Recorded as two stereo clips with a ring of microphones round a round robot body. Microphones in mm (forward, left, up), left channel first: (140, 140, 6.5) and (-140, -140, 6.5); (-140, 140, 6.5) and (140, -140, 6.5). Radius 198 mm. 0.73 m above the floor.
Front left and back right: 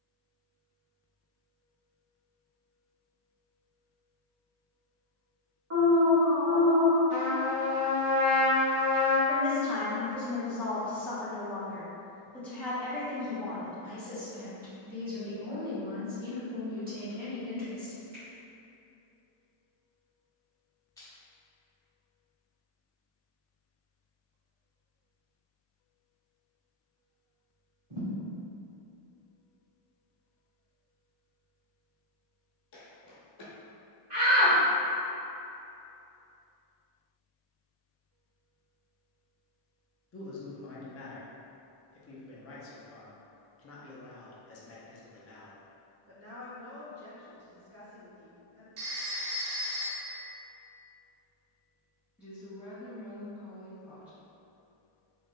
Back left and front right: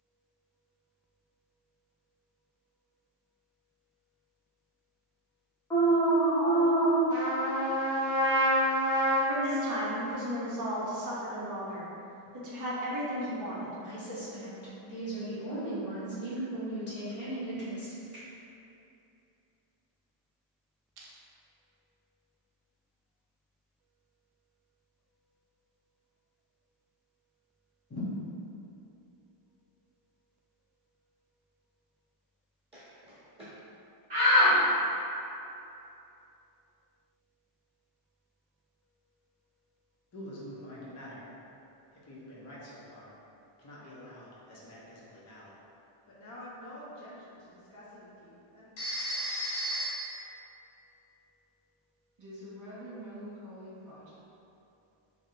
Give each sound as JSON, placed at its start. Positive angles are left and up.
{"t": 5.7, "sound": "an alarm", "azimuth_deg": -150, "distance_m": 0.7}
{"t": 7.1, "sound": "a trumpet", "azimuth_deg": -120, "distance_m": 1.4}
{"t": 9.3, "sound": "a woman speaking", "azimuth_deg": -40, "distance_m": 0.8}
{"t": 13.8, "sound": "a woman speaking", "azimuth_deg": 175, "distance_m": 1.0}
{"t": 18.1, "sound": "a finger snap", "azimuth_deg": -125, "distance_m": 1.8}
{"t": 21.0, "sound": "crushing", "azimuth_deg": -35, "distance_m": 0.6}
{"t": 27.9, "sound": "a thud", "azimuth_deg": -160, "distance_m": 1.3}
{"t": 32.7, "sound": "footsteps", "azimuth_deg": 30, "distance_m": 1.2}
{"t": 34.1, "sound": "a shout", "azimuth_deg": -90, "distance_m": 1.5}
{"t": 40.1, "sound": "a man speaking", "azimuth_deg": 95, "distance_m": 0.6}
{"t": 46.1, "sound": "a woman speaking", "azimuth_deg": 165, "distance_m": 0.6}
{"t": 48.8, "sound": "a phone ringing", "azimuth_deg": -170, "distance_m": 0.9}
{"t": 52.2, "sound": "a woman speaking", "azimuth_deg": -50, "distance_m": 1.3}